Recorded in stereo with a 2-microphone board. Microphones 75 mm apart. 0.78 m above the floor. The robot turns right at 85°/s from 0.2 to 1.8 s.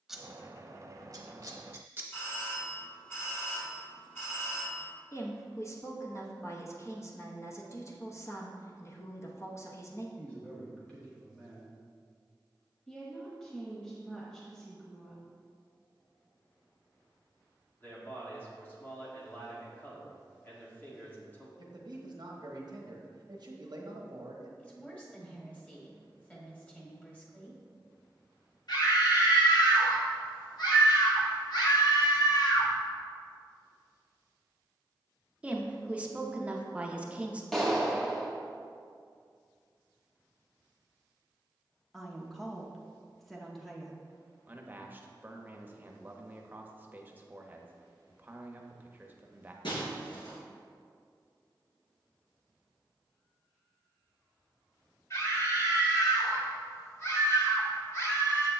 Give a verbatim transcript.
Him who is spoken of by his kinsmen as a dutiful son, and whom the folks of his nation. He was a very particular man. He had not changed much to see Gruach. Their bodies were smaller and lighter in color, and their fingers and toes. If the beef is not very tender, it should be laid on a board. It's worse than heresy, said Miss Cheney briskly. Him who is spoken of by his kings. I am called, said Andrea. Unabashed, Byrne ran his hand lovingly across the spacious foreheads, and piling up the pictures, put them back.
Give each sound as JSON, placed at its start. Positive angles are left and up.
{"t": 0.1, "sound": "scissors", "side_deg": -5, "distance_m": 0.9}
{"t": 2.1, "sound": "a doorbell", "side_deg": 30, "distance_m": 1.9}
{"t": 5.1, "sound": "a woman speaking", "side_deg": 35, "distance_m": 0.8}
{"t": 10.2, "sound": "a man speaking", "side_deg": 15, "distance_m": 1.0}
{"t": 12.9, "sound": "a woman speaking", "side_deg": 10, "distance_m": 1.1}
{"t": 17.8, "sound": "a man speaking", "side_deg": 25, "distance_m": 1.7}
{"t": 21.6, "sound": "a man speaking", "side_deg": -55, "distance_m": 1.0}
{"t": 24.6, "sound": "a woman speaking", "side_deg": 20, "distance_m": 1.6}
{"t": 28.7, "sound": "a scream", "side_deg": 60, "distance_m": 1.2}
{"t": 35.4, "sound": "a woman speaking", "side_deg": -15, "distance_m": 0.6}
{"t": 37.5, "sound": "a clap", "side_deg": 5, "distance_m": 1.1}
{"t": 41.9, "sound": "a woman speaking", "side_deg": 0, "distance_m": 0.7}
{"t": 44.5, "sound": "a man speaking", "side_deg": -25, "distance_m": 0.7}
{"t": 49.6, "sound": "breaking glass", "side_deg": 75, "distance_m": 2.5}
{"t": 55.1, "sound": "a scream", "side_deg": 40, "distance_m": 1.9}